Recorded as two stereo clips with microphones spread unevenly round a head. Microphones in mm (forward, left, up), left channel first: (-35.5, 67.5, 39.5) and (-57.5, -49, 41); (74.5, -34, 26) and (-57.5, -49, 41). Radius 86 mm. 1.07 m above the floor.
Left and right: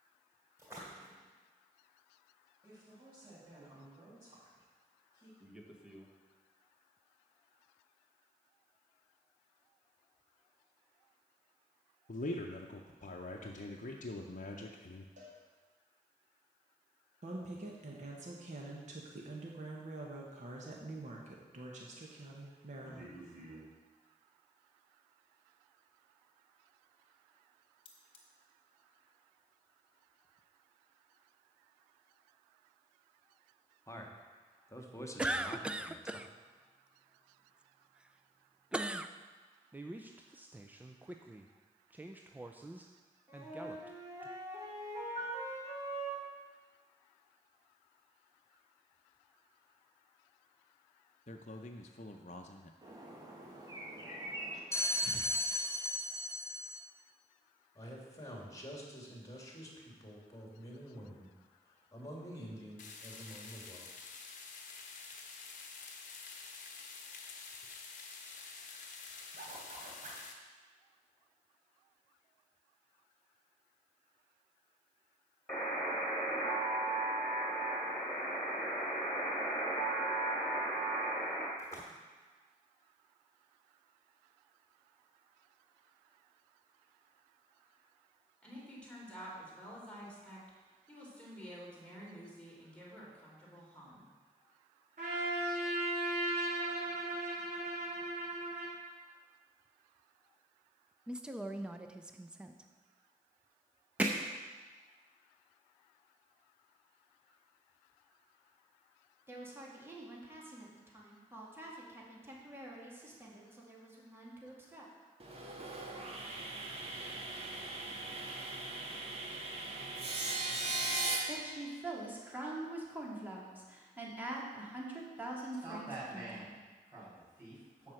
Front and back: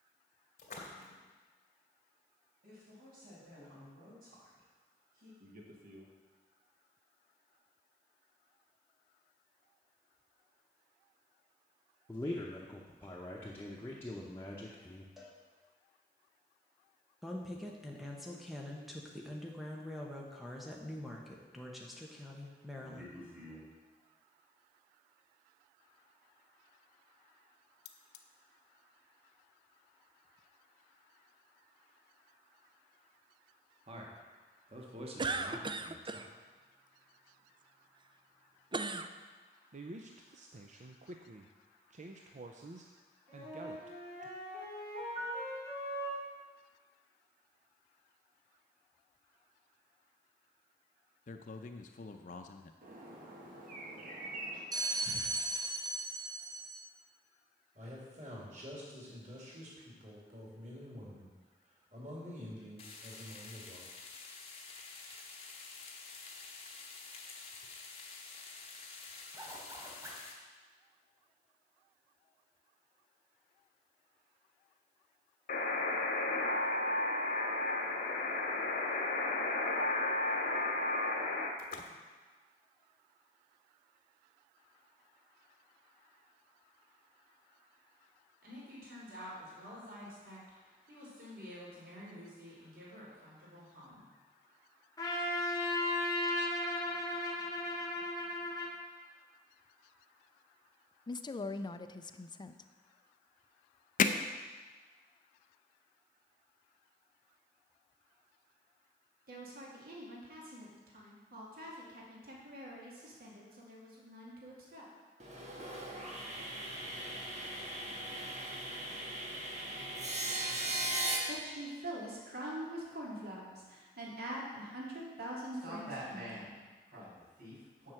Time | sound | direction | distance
0.6 | a splash | 25° right | 2.5 m
2.6 | a woman speaking | 170° right | 5 m
5.4 | a man speaking | 175° left | 1.6 m
12.1 | a man speaking | 80° left | 0.6 m
15.2 | a cowbell | 85° right | 2 m
17.2 | a woman speaking | 85° right | 1.2 m
22.8 | a man speaking | 95° right | 4.5 m
27.9 | cutlery clinking | 20° left | 0.6 m
33.9 | a man speaking | 140° left | 1.3 m
35.2 | a cough | 175° right | 0.6 m
39.7 | a man speaking | 175° right | 0.6 m
43.3 | a flute | 165° right | 3 m
45.1 | a piano | 125° right | 3.5 m
51.3 | a man speaking | 40° left | 0.5 m
52.8 | a bird | 160° right | 1.9 m
54.7 | a bell | 130° left | 0.7 m
57.8 | a man speaking | 140° left | 2.5 m
62.8 | frying | 65° left | 0.8 m
69.3 | a zipper | 105° right | 2.5 m
75.5 | a buzzer | 5° right | 1.2 m
81.6 | a splash | 5° left | 1.0 m
88.4 | a woman speaking | 160° left | 3.5 m
95.0 | a trumpet | 60° right | 1.7 m
101.1 | a woman speaking | 20° right | 0.6 m
104.0 | hammering | 20° right | 0.6 m
109.3 | a woman speaking | 170° right | 2.5 m
115.2 | sawing | 140° right | 1.6 m
121.3 | a woman speaking | 175° right | 2.5 m
125.5 | a man speaking | 170° right | 5 m